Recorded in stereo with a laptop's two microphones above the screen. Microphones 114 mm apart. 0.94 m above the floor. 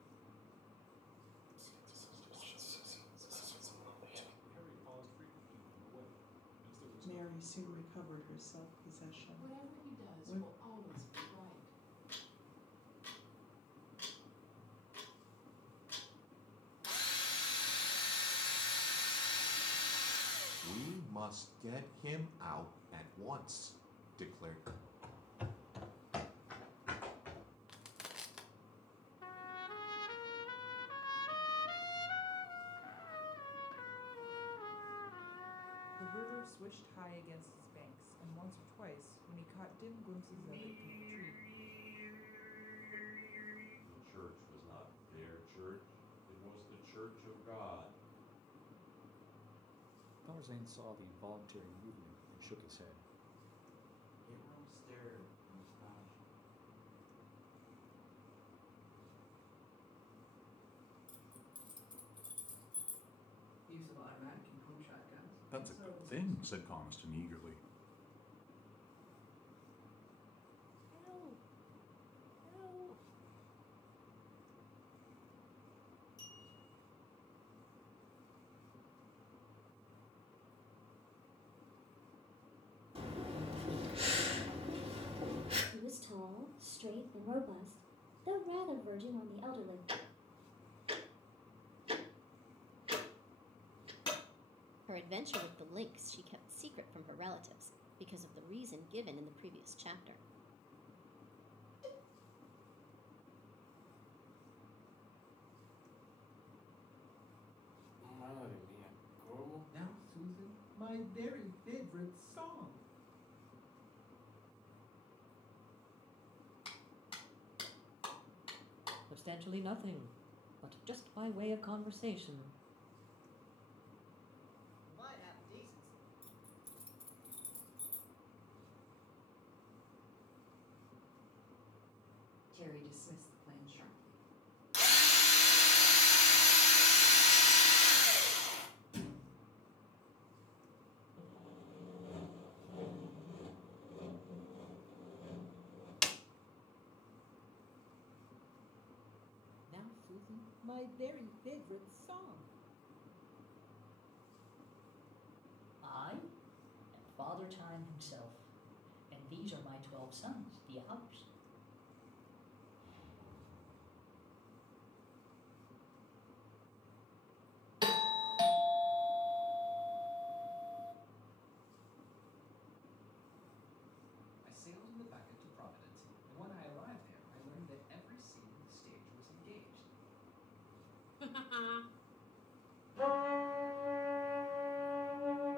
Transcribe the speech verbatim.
Mary soon recovered her self-possession. Whatever he does what? will always be right. We must get him out at once, declared. The river swished high against its banks, and once or twice, when he caught dim glimpses of it from the tree. The church was not their church, it was the church of God. Tarzan saw the involuntary movement and shook his head. Gabriel stared in astonishment. Use of automatic and home shotguns. That's a good thing, said Coniston eagerly. Help! Help! He was tall, straight, and robust, though rather verging on the elderly. Her adventure with the lynx she kept secret from her relatives because of the reason given in the previous chapter. Madre mía, ¿cómo? Now, Susan, my very favorite song. Substantially nothing, but just by way of conversation. Might have decency. Jerry dismissed the plan sharply. Now, Susan, my very favorite song. I am Father Time himself, and these are my twelve sons, the Alps. I sailed in the packet to Providence, and when I arrived there, I learned that every scene of the stage was engaged.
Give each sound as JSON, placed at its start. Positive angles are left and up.
{"t": 1.6, "sound": "whispering", "side_deg": -75, "distance_m": 0.7}
{"t": 4.4, "sound": "a man speaking", "side_deg": -5, "distance_m": 3.0}
{"t": 7.0, "sound": "a woman speaking", "side_deg": 65, "distance_m": 2.0}
{"t": 9.4, "sound": "a woman speaking", "side_deg": 25, "distance_m": 3.0}
{"t": 10.9, "sound": "ticking", "side_deg": 20, "distance_m": 2.5}
{"t": 16.8, "sound": "a drill", "side_deg": 45, "distance_m": 1.4}
{"t": 20.6, "sound": "a man speaking", "side_deg": -40, "distance_m": 0.9}
{"t": 24.7, "sound": "running footsteps", "side_deg": -25, "distance_m": 1.3}
{"t": 27.7, "sound": "crushing", "side_deg": -5, "distance_m": 0.7}
{"t": 29.2, "sound": "a trumpet", "side_deg": 40, "distance_m": 0.6}
{"t": 36.0, "sound": "a woman speaking", "side_deg": 20, "distance_m": 0.7}
{"t": 40.3, "sound": "singing", "side_deg": -35, "distance_m": 2.0}
{"t": 43.9, "sound": "a man speaking", "side_deg": 30, "distance_m": 2.5}
{"t": 50.2, "sound": "a man speaking", "side_deg": -35, "distance_m": 0.8}
{"t": 54.2, "sound": "a man speaking", "side_deg": -5, "distance_m": 2.5}
{"t": 61.1, "sound": "keys jangling", "side_deg": -40, "distance_m": 0.8}
{"t": 63.7, "sound": "a man speaking", "side_deg": 10, "distance_m": 3.0}
{"t": 65.5, "sound": "a man speaking", "side_deg": 15, "distance_m": 0.7}
{"t": 70.9, "sound": "a woman speaking", "side_deg": 0, "distance_m": 0.9}
{"t": 76.2, "sound": "a clink", "side_deg": 35, "distance_m": 3.0}
{"t": 83.0, "sound": "breathing", "side_deg": -60, "distance_m": 1.9}
{"t": 85.7, "sound": "a woman speaking", "side_deg": -65, "distance_m": 2.0}
{"t": 89.9, "sound": "ticking", "side_deg": -55, "distance_m": 1.3}
{"t": 92.9, "sound": "a clunk", "side_deg": 40, "distance_m": 3.0}
{"t": 94.9, "sound": "a woman speaking", "side_deg": -70, "distance_m": 0.6}
{"t": 101.8, "sound": "a cowbell", "side_deg": 0, "distance_m": 4.0}
{"t": 108.0, "sound": "a cough", "side_deg": 0, "distance_m": 3.0}
{"t": 109.7, "sound": "a man speaking", "side_deg": -10, "distance_m": 2.0}
{"t": 116.7, "sound": "a clap", "side_deg": 50, "distance_m": 3.5}
{"t": 119.1, "sound": "a man speaking", "side_deg": -55, "distance_m": 0.6}
{"t": 124.8, "sound": "a man speaking", "side_deg": 35, "distance_m": 2.5}
{"t": 126.2, "sound": "keys jangling", "side_deg": -55, "distance_m": 1.3}
{"t": 132.5, "sound": "a woman speaking", "side_deg": 35, "distance_m": 2.5}
{"t": 134.7, "sound": "a drill", "side_deg": 70, "distance_m": 1.9}
{"t": 138.9, "sound": "a thud", "side_deg": 50, "distance_m": 2.5}
{"t": 141.2, "sound": "sawing", "side_deg": 60, "distance_m": 1.9}
{"t": 146.0, "sound": "a snare drum", "side_deg": 5, "distance_m": 0.7}
{"t": 149.7, "sound": "a man speaking", "side_deg": -65, "distance_m": 0.8}
{"t": 155.8, "sound": "a man speaking", "side_deg": -70, "distance_m": 2.0}
{"t": 162.8, "sound": "a whoosh", "side_deg": -75, "distance_m": 2.0}
{"t": 167.8, "sound": "a doorbell", "side_deg": -40, "distance_m": 1.0}
{"t": 174.4, "sound": "a man speaking", "side_deg": 15, "distance_m": 3.5}
{"t": 181.2, "sound": "laughter", "side_deg": 45, "distance_m": 1.0}
{"t": 182.9, "sound": "a trumpet", "side_deg": 0, "distance_m": 3.5}